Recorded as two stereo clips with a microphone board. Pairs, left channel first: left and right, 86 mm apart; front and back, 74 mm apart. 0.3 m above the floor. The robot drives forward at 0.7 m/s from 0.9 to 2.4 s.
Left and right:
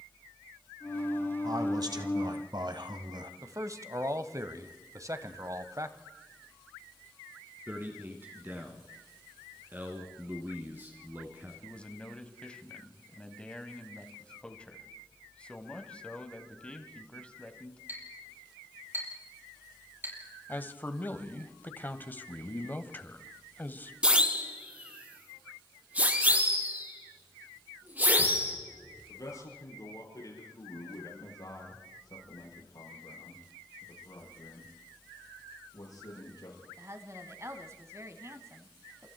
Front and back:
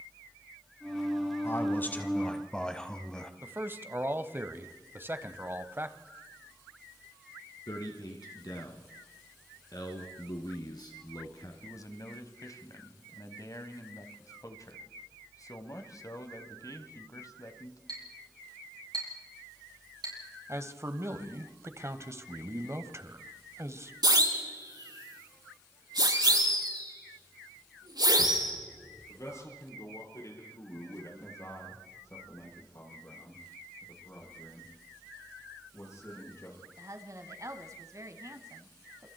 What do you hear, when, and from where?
1.4 s a man speaking: 55° right, 1.8 m; by 3.3 s 80° right, 1.5 m
3.4 s a man speaking: 130° right, 1.5 m
7.7 s a man speaking: 25° right, 2.5 m
11.6 s a man speaking: 15° left, 2.5 m
17.9 s a clink: 155° right, 6 m
20.5 s a man speaking: 150° left, 1.7 m
24.0 s a siren: 165° right, 4 m; by 28.5 s 160° right, 8.5 m
29.1 s a man speaking: 45° left, 7 m
31.2 s a man speaking: 45° left, 8.5 m
36.8 s a woman speaking: 140° right, 2 m